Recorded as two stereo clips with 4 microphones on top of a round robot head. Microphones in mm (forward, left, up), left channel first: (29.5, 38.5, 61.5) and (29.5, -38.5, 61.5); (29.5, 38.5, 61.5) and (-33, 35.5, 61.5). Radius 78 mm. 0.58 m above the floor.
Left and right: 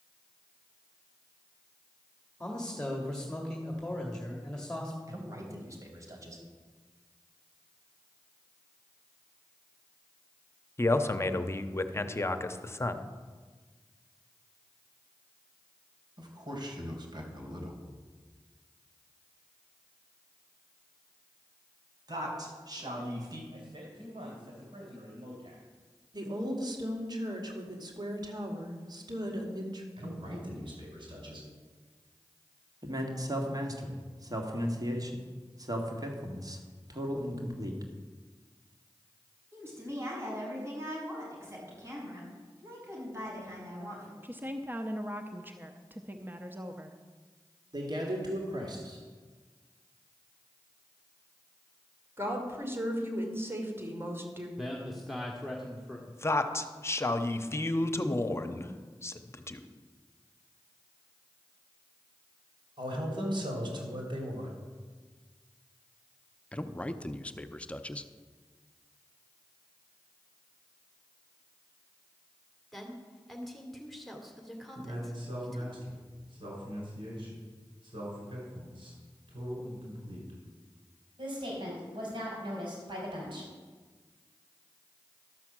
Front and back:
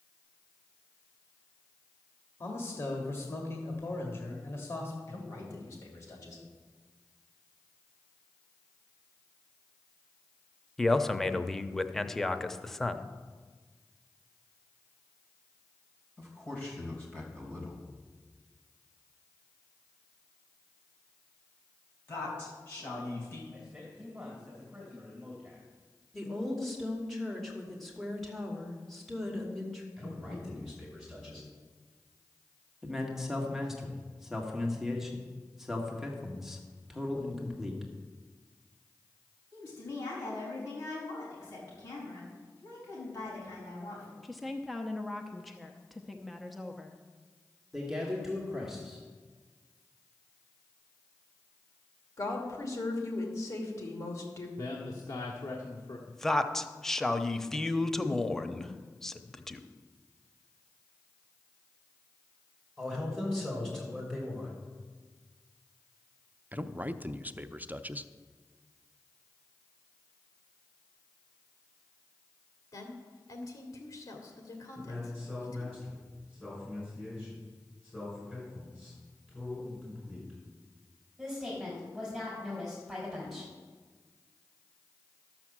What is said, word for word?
On the stove, we're smoking a porringer and a I saucepan. don't write in newspapers, Duchess. He also made a league with Antiochus the Sun. Of course she looks back a little. That shall ye feed. I spent two months as a prisoner in Motak. The old stone church with its square tower stood amid. Tr- I don't write in newspapers, Duchess. It meant self-mastery, self-renunciation, self-forgetfulness, total and complete. Seems to me I have everything I want except a camera, and I couldn't buy the kind I want for. She sank down in a rocking chair to think matters over. They gathered to a crisis. God preserve you in safety, most dear. Then the sky threatened for. That shall ye feel to mourn, said the Duke. All help themselves to what they want. I don't write the newspapers, Duchess. Then emptying two shells of their contents. It meant self-mastery, self-renunciation, self-forgetfulness, total and complete. This statement was not noticed by the bench.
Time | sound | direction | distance
2.4 | a man speaking | 15° left | 1.8 m
5.1 | a man speaking | 40° right | 3 m
10.8 | a man speaking | 85° left | 0.8 m
16.2 | a man speaking | 65° right | 3 m
22.1 | a woman speaking | 55° right | 4 m
23.5 | a man speaking | 95° right | 3 m
26.1 | a woman speaking | 85° right | 2.5 m
30.0 | a man speaking | 80° right | 5.5 m
32.8 | a man speaking | 95° right | 1.8 m
39.5 | a woman speaking | 35° right | 5.5 m
44.2 | a woman speaking | 90° right | 0.8 m
47.7 | a man speaking | 95° right | 2 m
52.2 | a woman speaking | 30° right | 2.5 m
54.6 | a man speaking | straight ahead | 1.5 m
56.1 | a woman speaking | 80° left | 0.9 m
62.8 | a man speaking | 85° right | 3.5 m
66.5 | a man speaking | 150° left | 0.6 m
72.7 | a woman speaking | 5° left | 2.5 m
74.8 | a man speaking | 80° right | 6 m
81.2 | a woman speaking | 85° right | 4.5 m